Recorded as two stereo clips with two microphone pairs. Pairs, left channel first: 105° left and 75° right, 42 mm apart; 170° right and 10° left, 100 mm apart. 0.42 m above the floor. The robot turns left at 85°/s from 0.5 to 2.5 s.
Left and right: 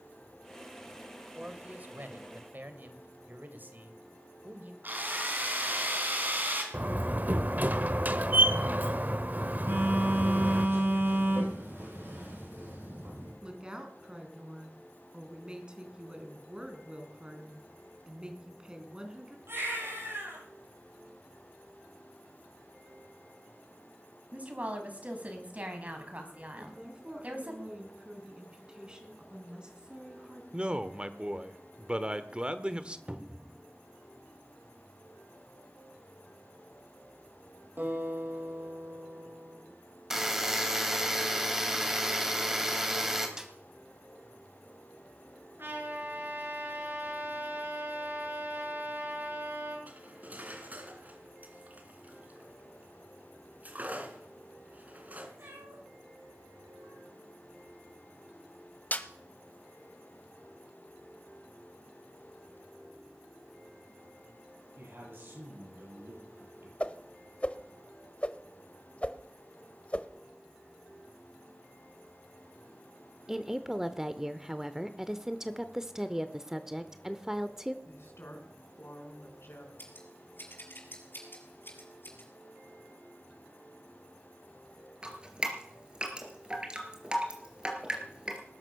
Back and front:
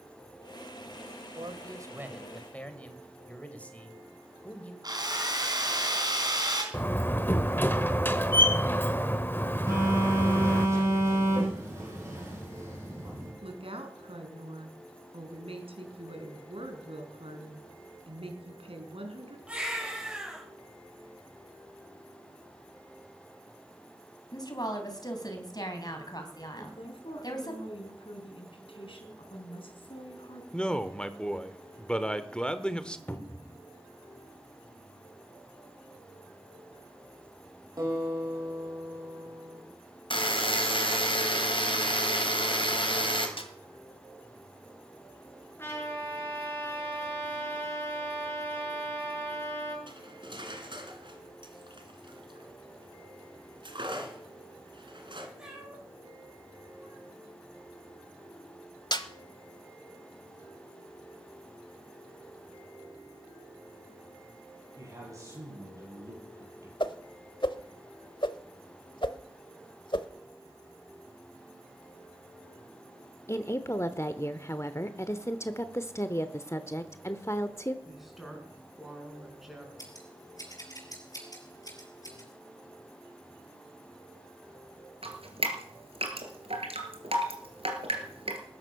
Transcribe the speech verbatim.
Orpheus wedded the fair nymph Eurydice, whom he Look out, cried one, or we may take you at your word, Will Harding, and make you pay one hundred. Mister Waller was still sitting staring out across the aisle. There was some... No, my boy, but I'd gladly have... He had assumed the look of it. In April of that year, however, Edison took up the study of the subject and filed two... They start quarreling with Jeff.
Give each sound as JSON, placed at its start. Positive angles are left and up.
{"t": 1.4, "sound": "a man speaking", "azimuth_deg": 0, "distance_m": 2.0}
{"t": 4.8, "sound": "a drill", "azimuth_deg": -40, "distance_m": 3.5}
{"t": 6.7, "sound": "a door slam", "azimuth_deg": -110, "distance_m": 0.9}
{"t": 9.7, "sound": "a phone buzzing", "azimuth_deg": -55, "distance_m": 7.5}
{"t": 13.4, "sound": "a woman speaking", "azimuth_deg": -10, "distance_m": 3.5}
{"t": 19.5, "sound": "a baby crying", "azimuth_deg": -70, "distance_m": 8.5}
{"t": 24.3, "sound": "a woman speaking", "azimuth_deg": -125, "distance_m": 3.5}
{"t": 26.6, "sound": "a woman speaking", "azimuth_deg": -145, "distance_m": 4.0}
{"t": 30.5, "sound": "a man speaking", "azimuth_deg": -105, "distance_m": 1.1}
{"t": 33.1, "sound": "a cupboard door", "azimuth_deg": -115, "distance_m": 1.3}
{"t": 37.8, "sound": "a guitar", "azimuth_deg": -45, "distance_m": 9.0}
{"t": 40.1, "sound": "a buzzer", "azimuth_deg": -155, "distance_m": 3.0}
{"t": 43.4, "sound": "a snare drum", "azimuth_deg": -155, "distance_m": 2.0}
{"t": 45.6, "sound": "a trumpet", "azimuth_deg": -105, "distance_m": 5.0}
{"t": 49.9, "sound": "cutlery clinking", "azimuth_deg": -30, "distance_m": 2.5}
{"t": 55.4, "sound": "a cat meowing", "azimuth_deg": -75, "distance_m": 7.0}
{"t": 58.9, "sound": "a snare drum", "azimuth_deg": 150, "distance_m": 1.1}
{"t": 64.8, "sound": "a man speaking", "azimuth_deg": -50, "distance_m": 9.5}
{"t": 66.8, "sound": "a whoosh", "azimuth_deg": 160, "distance_m": 0.9}
{"t": 73.3, "sound": "a woman speaking", "azimuth_deg": -145, "distance_m": 0.9}
{"t": 77.8, "sound": "a woman speaking", "azimuth_deg": 95, "distance_m": 5.5}
{"t": 79.8, "sound": "scissors", "azimuth_deg": 135, "distance_m": 7.0}
{"t": 85.0, "sound": "dripping", "azimuth_deg": -10, "distance_m": 3.0}